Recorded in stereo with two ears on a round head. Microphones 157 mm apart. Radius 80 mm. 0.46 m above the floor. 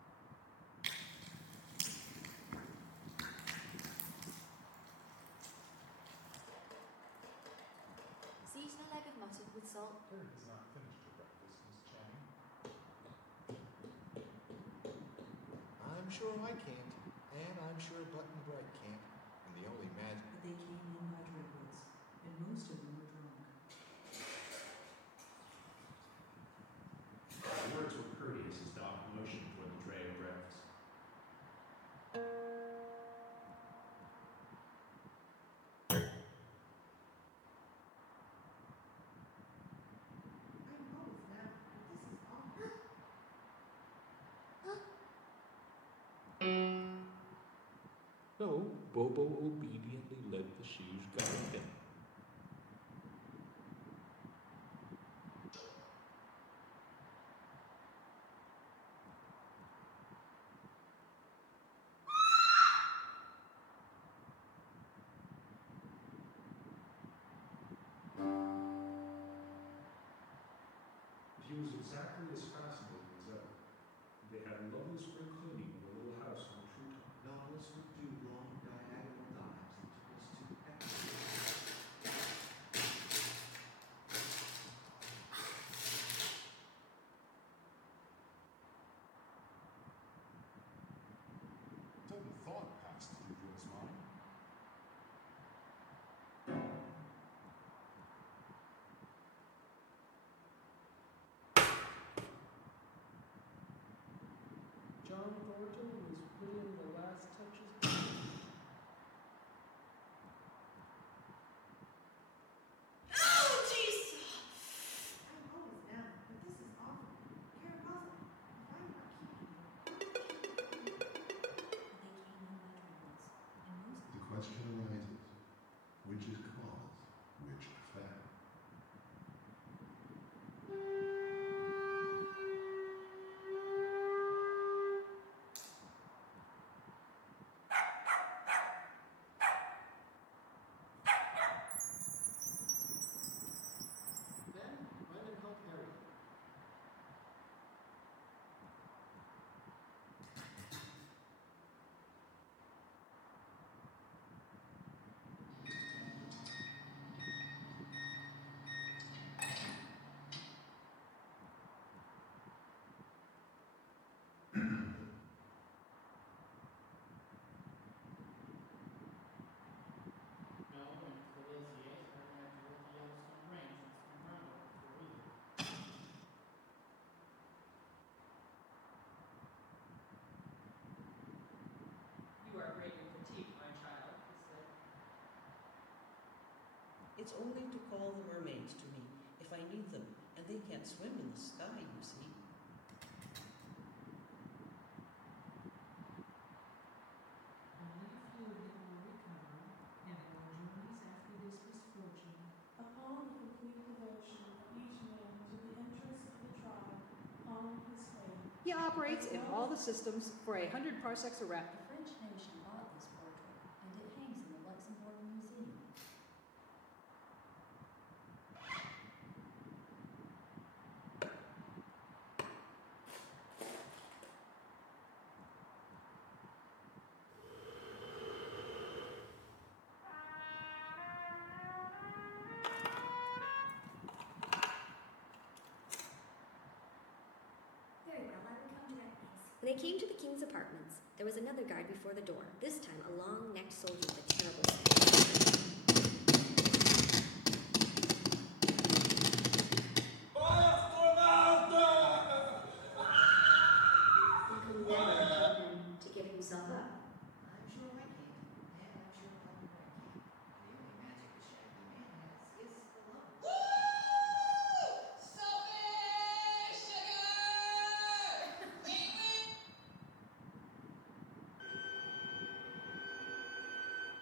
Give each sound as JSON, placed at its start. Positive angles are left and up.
{"t": 0.8, "sound": "tearing paper", "side_deg": -65, "distance_m": 3.0}
{"t": 6.5, "sound": "dripping", "side_deg": 20, "distance_m": 2.0}
{"t": 8.5, "sound": "a woman speaking", "side_deg": -15, "distance_m": 1.1}
{"t": 10.1, "sound": "a man speaking", "side_deg": -25, "distance_m": 1.5}
{"t": 12.6, "sound": "running footsteps", "side_deg": 5, "distance_m": 2.0}
{"t": 15.8, "sound": "a man speaking", "side_deg": 35, "distance_m": 1.5}
{"t": 20.3, "sound": "a woman speaking", "side_deg": 70, "distance_m": 4.5}
{"t": 23.7, "sound": "cutlery clinking", "side_deg": 55, "distance_m": 5.5}
{"t": 27.5, "sound": "a man speaking", "side_deg": 65, "distance_m": 5.0}
{"t": 32.1, "sound": "a guitar", "side_deg": -30, "distance_m": 0.5}
{"t": 35.9, "sound": "a clunk", "side_deg": 15, "distance_m": 0.7}
{"t": 40.7, "sound": "a woman speaking", "side_deg": 20, "distance_m": 5.5}
{"t": 42.6, "sound": "a gasp", "side_deg": -10, "distance_m": 3.0}
{"t": 44.6, "sound": "a gasp", "side_deg": 25, "distance_m": 1.2}
{"t": 46.4, "sound": "a piano", "side_deg": -45, "distance_m": 1.0}
{"t": 48.4, "sound": "a man speaking", "side_deg": -30, "distance_m": 1.1}
{"t": 51.2, "sound": "a door slam", "side_deg": 45, "distance_m": 1.5}
{"t": 55.5, "sound": "a cowbell", "side_deg": 45, "distance_m": 4.0}
{"t": 62.1, "sound": "a scream", "side_deg": -5, "distance_m": 5.5}
{"t": 68.2, "sound": "a guitar", "side_deg": 50, "distance_m": 5.5}
{"t": 71.4, "sound": "a man speaking", "side_deg": 60, "distance_m": 4.0}
{"t": 77.2, "sound": "a man speaking", "side_deg": 10, "distance_m": 6.0}
{"t": 80.8, "sound": "crumpling", "side_deg": 50, "distance_m": 3.0}
{"t": 85.3, "sound": "whispering", "side_deg": -15, "distance_m": 0.8}
{"t": 92.1, "sound": "a man speaking", "side_deg": 0, "distance_m": 2.5}
{"t": 96.5, "sound": "a piano", "side_deg": 80, "distance_m": 4.5}
{"t": 101.6, "sound": "a door slam", "side_deg": -40, "distance_m": 0.7}
{"t": 105.0, "sound": "a woman speaking", "side_deg": 45, "distance_m": 2.5}
{"t": 107.8, "sound": "an explosion", "side_deg": 50, "distance_m": 2.5}
{"t": 113.0, "sound": "a shout", "side_deg": 50, "distance_m": 4.0}
{"t": 115.3, "sound": "a woman speaking", "side_deg": 35, "distance_m": 4.5}
{"t": 119.9, "sound": "a ringtone", "side_deg": -45, "distance_m": 1.1}
{"t": 121.9, "sound": "a woman speaking", "side_deg": -40, "distance_m": 3.0}
{"t": 124.1, "sound": "a man speaking", "side_deg": 70, "distance_m": 4.5}
{"t": 130.7, "sound": "a flute", "side_deg": 5, "distance_m": 6.5}
{"t": 135.6, "sound": "a pop", "side_deg": -10, "distance_m": 2.5}
{"t": 137.7, "sound": "a dog barking", "side_deg": -60, "distance_m": 1.0}
{"t": 141.7, "sound": "a chime", "side_deg": -75, "distance_m": 0.7}
{"t": 144.5, "sound": "a man speaking", "side_deg": 35, "distance_m": 3.5}
{"t": 150.2, "sound": "a zipper", "side_deg": 25, "distance_m": 4.0}
{"t": 155.5, "sound": "a microwave", "side_deg": 30, "distance_m": 2.5}
{"t": 159.4, "sound": "a clink", "side_deg": 60, "distance_m": 3.5}
{"t": 164.5, "sound": "throat clearing", "side_deg": 45, "distance_m": 6.5}
{"t": 170.7, "sound": "a man speaking", "side_deg": 50, "distance_m": 3.0}
{"t": 175.6, "sound": "an explosion", "side_deg": 0, "distance_m": 1.1}
{"t": 182.4, "sound": "a woman speaking", "side_deg": 15, "distance_m": 5.0}
{"t": 187.2, "sound": "a woman speaking", "side_deg": 45, "distance_m": 1.8}
{"t": 192.9, "sound": "a zipper", "side_deg": -65, "distance_m": 1.8}
{"t": 197.8, "sound": "a woman speaking", "side_deg": 70, "distance_m": 4.0}
{"t": 202.8, "sound": "a woman speaking", "side_deg": 15, "distance_m": 3.0}
{"t": 208.7, "sound": "a woman speaking", "side_deg": 10, "distance_m": 0.8}
{"t": 211.7, "sound": "a woman speaking", "side_deg": 20, "distance_m": 3.0}
{"t": 215.9, "sound": "a camera shutter", "side_deg": 85, "distance_m": 5.5}
{"t": 218.6, "sound": "a zipper", "side_deg": -10, "distance_m": 2.0}
{"t": 221.2, "sound": "chopping", "side_deg": 45, "distance_m": 1.1}
{"t": 223.1, "sound": "footsteps", "side_deg": 40, "distance_m": 3.5}
{"t": 227.3, "sound": "breathing", "side_deg": -45, "distance_m": 4.5}
{"t": 230.0, "sound": "a trumpet", "side_deg": 25, "distance_m": 1.1}
{"t": 232.6, "sound": "a running tap", "side_deg": 35, "distance_m": 0.9}
{"t": 238.1, "sound": "a woman speaking", "side_deg": 75, "distance_m": 5.5}
{"t": 239.6, "sound": "a woman speaking", "side_deg": 45, "distance_m": 1.0}
{"t": 243.9, "sound": "tape being pulled", "side_deg": 20, "distance_m": 0.6}
{"t": 250.3, "sound": "a scream", "side_deg": -40, "distance_m": 1.7}
{"t": 254.5, "sound": "a woman speaking", "side_deg": 80, "distance_m": 6.5}
{"t": 257.4, "sound": "a man speaking", "side_deg": 20, "distance_m": 7.0}
{"t": 263.4, "sound": "a shout", "side_deg": -20, "distance_m": 2.5}
{"t": 268.4, "sound": "a giggle", "side_deg": -10, "distance_m": 2.0}
{"t": 271.6, "sound": "a violin", "side_deg": 45, "distance_m": 4.0}